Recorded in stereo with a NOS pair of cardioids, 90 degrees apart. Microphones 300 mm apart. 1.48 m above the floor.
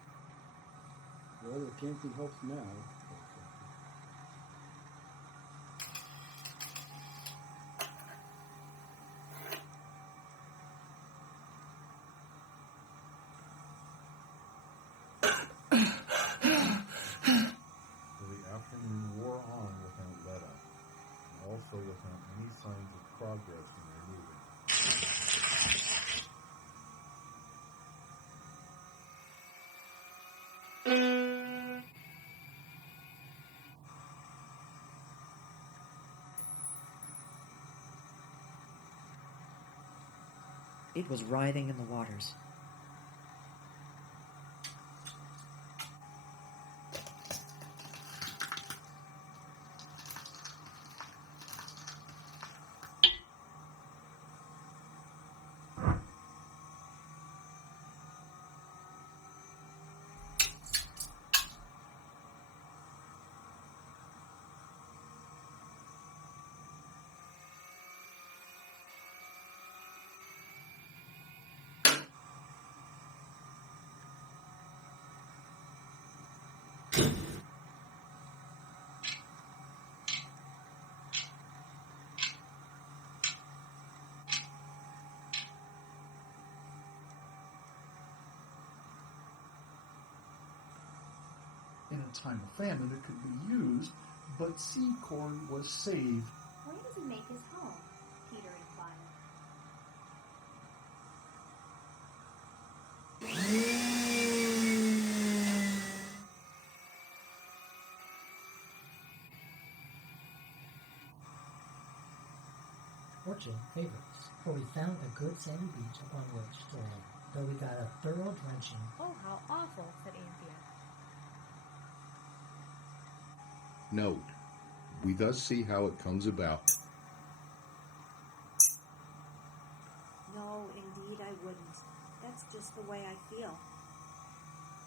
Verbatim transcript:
Well, the camping helps now. Without any signs of progress in removing. It was writhing in the waters. In a time of famine, it could be used, but seed corn was saved. Where does he make his home? Peter inquired. Fortune favors, for we found a good sandy beach upon which to land, though we got a thorough drenching. Oh, how awful, said Anthea. Note, we thus see how it comes about. No, indeed I wouldn't. That's just the way I feel.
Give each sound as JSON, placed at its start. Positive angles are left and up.
{"t": 1.4, "sound": "a man speaking", "azimuth_deg": -20, "distance_m": 0.8}
{"t": 5.8, "sound": "a camera shutter", "azimuth_deg": 25, "distance_m": 1.4}
{"t": 7.8, "sound": "scissors", "azimuth_deg": -35, "distance_m": 1.0}
{"t": 15.2, "sound": "breathing", "azimuth_deg": -50, "distance_m": 0.7}
{"t": 18.2, "sound": "a man speaking", "azimuth_deg": 10, "distance_m": 1.2}
{"t": 24.7, "sound": "crumpling", "azimuth_deg": -25, "distance_m": 0.7}
{"t": 30.9, "sound": "a violin", "azimuth_deg": -50, "distance_m": 1.0}
{"t": 36.4, "sound": "a clink", "azimuth_deg": 20, "distance_m": 1.2}
{"t": 41.0, "sound": "a man speaking", "azimuth_deg": 30, "distance_m": 0.6}
{"t": 44.6, "sound": "a splash", "azimuth_deg": -45, "distance_m": 1.4}
{"t": 46.9, "sound": "tearing paper", "azimuth_deg": 10, "distance_m": 0.9}
{"t": 53.0, "sound": "hammering", "azimuth_deg": -50, "distance_m": 0.7}
{"t": 55.8, "sound": "a whoosh", "azimuth_deg": -65, "distance_m": 0.6}
{"t": 60.2, "sound": "a splash", "azimuth_deg": -50, "distance_m": 1.3}
{"t": 71.8, "sound": "a clap", "azimuth_deg": 55, "distance_m": 1.0}
{"t": 76.9, "sound": "a camera shutter", "azimuth_deg": -40, "distance_m": 1.1}
{"t": 79.0, "sound": "ticking", "azimuth_deg": -45, "distance_m": 1.5}
{"t": 91.9, "sound": "a man speaking", "azimuth_deg": 15, "distance_m": 1.3}
{"t": 96.7, "sound": "a woman speaking", "azimuth_deg": -50, "distance_m": 1.1}
{"t": 103.2, "sound": "a blender", "azimuth_deg": 0, "distance_m": 0.6}
{"t": 113.2, "sound": "a man speaking", "azimuth_deg": -40, "distance_m": 1.5}
{"t": 119.0, "sound": "a woman speaking", "azimuth_deg": 30, "distance_m": 0.6}
{"t": 123.9, "sound": "a man speaking", "azimuth_deg": 35, "distance_m": 0.6}
{"t": 126.7, "sound": "hammering", "azimuth_deg": 15, "distance_m": 0.6}
{"t": 130.3, "sound": "a woman speaking", "azimuth_deg": 10, "distance_m": 1.0}